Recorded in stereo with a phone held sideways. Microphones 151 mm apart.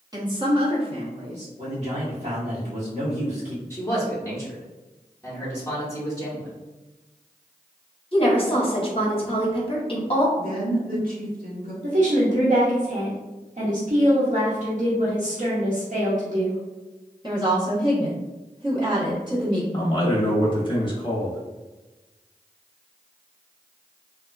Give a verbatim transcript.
In some other families, When the giant found that it was no use keep she was good-natured, and her despondency was genuine. You never saw such bonnets, Polly Pepper, in all— Then the chieftain go The fisherman threw back his head, and his peal of laughter did what his sternness failed to do. There was also Hignon, who added to the meek— I might know what the thing is called.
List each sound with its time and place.
0.1 s a woman speaking: 25° right (ahead or behind), 0.6 m; by 1.5 s 50° right (ahead or behind), 1.2 m
1.6 s a man speaking: 45° right (ahead or behind), 1.6 m
3.7 s a man speaking: 15° left (ahead or behind), 1.0 m
8.1 s a woman speaking: 35° left (ahead or behind), 0.8 m
10.4 s a woman speaking: 65° right (ahead or behind), 1.5 m
11.8 s a woman speaking: 55° right (ahead or behind), 0.8 m
17.2 s a woman speaking: 30° right (ahead or behind), 1.0 m
19.7 s a man speaking: 30° left (ahead or behind), 1.1 m